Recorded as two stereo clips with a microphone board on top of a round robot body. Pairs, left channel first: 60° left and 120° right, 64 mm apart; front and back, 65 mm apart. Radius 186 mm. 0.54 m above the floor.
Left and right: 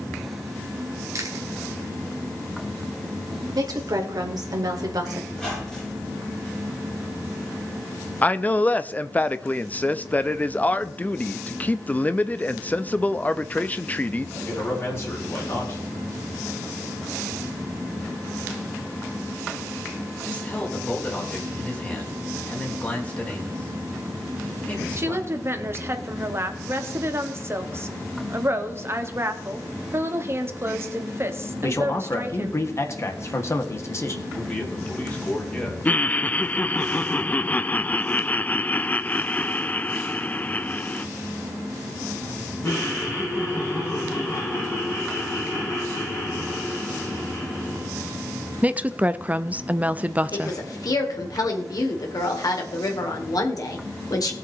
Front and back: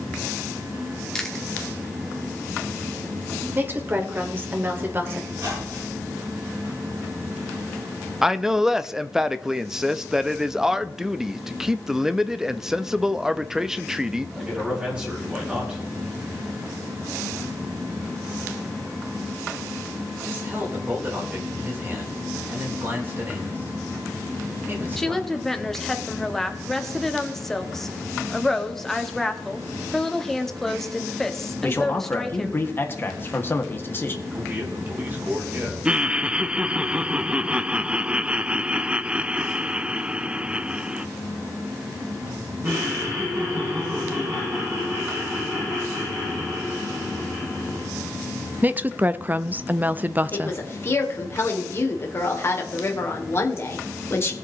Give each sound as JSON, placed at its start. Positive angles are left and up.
{"t": 1.1, "sound": "chewing", "azimuth_deg": -85, "distance_m": 1.3}
{"t": 3.5, "sound": "a woman speaking", "azimuth_deg": -125, "distance_m": 2.0}
{"t": 5.3, "sound": "a squeak", "azimuth_deg": 140, "distance_m": 7.0}
{"t": 8.2, "sound": "a man speaking", "azimuth_deg": 100, "distance_m": 0.8}
{"t": 14.3, "sound": "a man speaking", "azimuth_deg": 105, "distance_m": 5.5}
{"t": 20.3, "sound": "a man speaking", "azimuth_deg": 125, "distance_m": 3.5}
{"t": 25.0, "sound": "a woman speaking", "azimuth_deg": -85, "distance_m": 1.5}
{"t": 31.6, "sound": "a man speaking", "azimuth_deg": 40, "distance_m": 1.8}
{"t": 34.3, "sound": "a man speaking", "azimuth_deg": 125, "distance_m": 3.0}
{"t": 35.9, "sound": "laughter", "azimuth_deg": 115, "distance_m": 0.7}
{"t": 42.6, "sound": "laughter", "azimuth_deg": 120, "distance_m": 7.5}
{"t": 48.6, "sound": "a woman speaking", "azimuth_deg": -155, "distance_m": 0.7}
{"t": 50.3, "sound": "a woman speaking", "azimuth_deg": 45, "distance_m": 2.0}